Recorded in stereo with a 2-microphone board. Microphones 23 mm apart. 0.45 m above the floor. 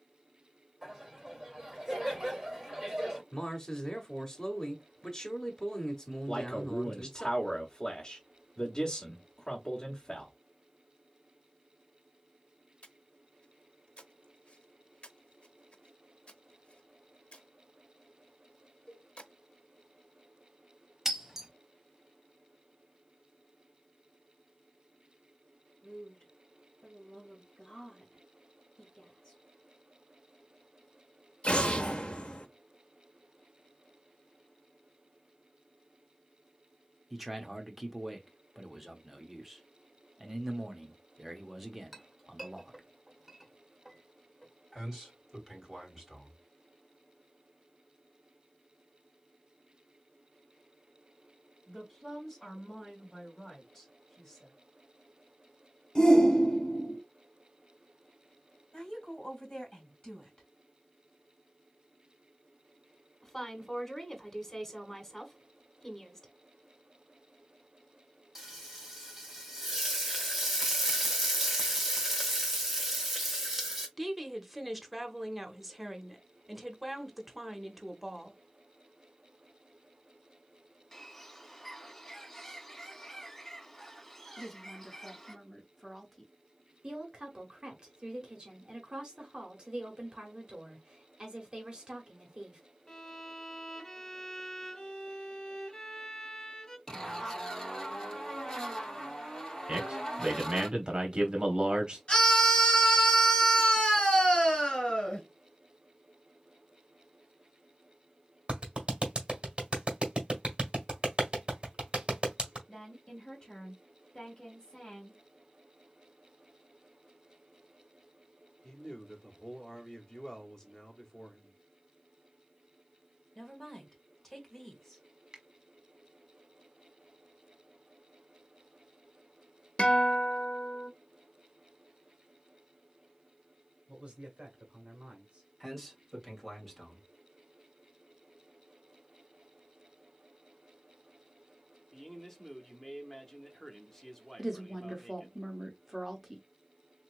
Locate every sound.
0.8 s laughter: 5° right (ahead or behind), 2.5 m
3.3 s a man speaking: 20° left (ahead or behind), 1.1 m
6.3 s a man speaking: 35° left (ahead or behind), 1.2 m
12.8 s breathing: 60° left (ahead or behind), 0.7 m
18.9 s a cowbell: 15° left (ahead or behind), 1.1 m
21.1 s breaking glass: 15° right (ahead or behind), 1.1 m
25.8 s a woman speaking: 30° left (ahead or behind), 1.6 m
31.4 s an explosion: 60° left (ahead or behind), 0.7 m
37.1 s a man speaking: 5° right (ahead or behind), 0.8 m
41.9 s a clink: centre (ahead or behind), 1.0 m
44.7 s a man speaking: 5° left (ahead or behind), 3 m
51.7 s a woman speaking: 15° left (ahead or behind), 2.5 m
56.0 s a shout: 40° left (ahead or behind), 1.3 m
58.7 s a woman speaking: 40° left (ahead or behind), 3 m
63.2 s a woman speaking: 20° left (ahead or behind), 1.4 m
68.3 s frying: 5° right (ahead or behind), 1.3 m
74.0 s a woman speaking: centre (ahead or behind), 0.8 m
80.9 s a bird: 10° left (ahead or behind), 0.8 m
84.4 s a woman speaking: centre (ahead or behind), 1.2 m
86.8 s a woman speaking: 35° right (ahead or behind), 1.6 m
92.9 s a violin: 25° left (ahead or behind), 1.4 m
96.9 s a zipper: 25° left (ahead or behind), 2.5 m
99.7 s a man speaking: 35° right (ahead or behind), 1.0 m
102.1 s a scream: 50° left (ahead or behind), 3 m
108.5 s a clap: 50° right (ahead or behind), 1.6 m
112.7 s a woman speaking: 35° left (ahead or behind), 1.5 m
118.6 s a man speaking: 30° left (ahead or behind), 1.3 m
123.3 s a woman speaking: 15° left (ahead or behind), 1.3 m
125.3 s a finger snap: 25° right (ahead or behind), 1.0 m
129.8 s a guitar: 50° left (ahead or behind), 0.7 m
133.9 s a man speaking: 50° right (ahead or behind), 1.4 m
135.6 s a man speaking: 5° left (ahead or behind), 2 m
141.9 s a man speaking: 20° left (ahead or behind), 1.0 m
144.4 s a woman speaking: centre (ahead or behind), 0.8 m